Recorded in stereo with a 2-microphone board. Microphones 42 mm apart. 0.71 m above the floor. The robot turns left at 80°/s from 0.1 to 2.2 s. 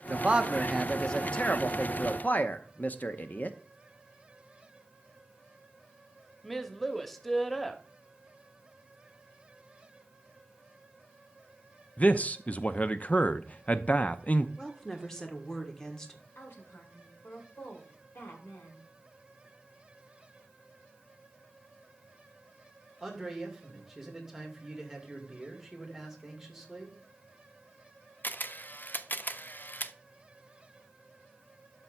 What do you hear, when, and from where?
0.1 s a man speaking: 120° right, 0.8 m; by 3.6 s 75° left, 0.8 m
6.4 s a woman speaking: 5° left (ahead or behind), 1.1 m
12.0 s a man speaking: 35° left (ahead or behind), 0.6 m
14.6 s a woman speaking: 15° left (ahead or behind), 1.7 m
16.4 s a woman speaking: 70° left (ahead or behind), 3 m
23.0 s a man speaking: 5° right (ahead or behind), 2.5 m
28.2 s a camera shutter: 50° left (ahead or behind), 0.5 m